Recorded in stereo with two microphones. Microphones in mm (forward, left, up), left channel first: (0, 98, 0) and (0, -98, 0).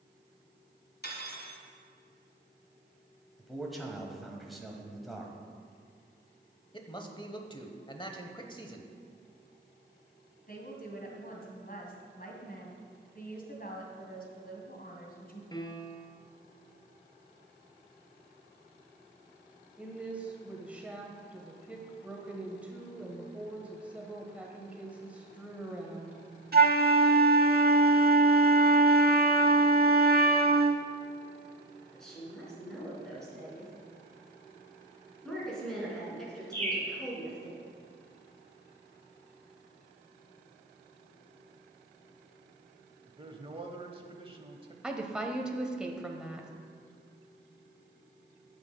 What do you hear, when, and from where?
1.0 s cutlery clinking: 55° left (ahead or behind), 1.6 m
3.4 s a man speaking: centre (ahead or behind), 1.5 m
6.7 s a man speaking: 25° left (ahead or behind), 0.9 m
10.5 s a woman speaking: 50° left (ahead or behind), 2.5 m
15.5 s a piano: 20° left (ahead or behind), 0.8 m
19.8 s a woman speaking: 5° right (ahead or behind), 1.5 m
26.5 s a flute: 55° right (ahead or behind), 0.6 m
31.9 s a woman speaking: centre (ahead or behind), 4 m
36.5 s a bird: 10° left (ahead or behind), 2.5 m
43.1 s a man speaking: 25° right (ahead or behind), 1.0 m
44.8 s a woman speaking: 5° right (ahead or behind), 0.9 m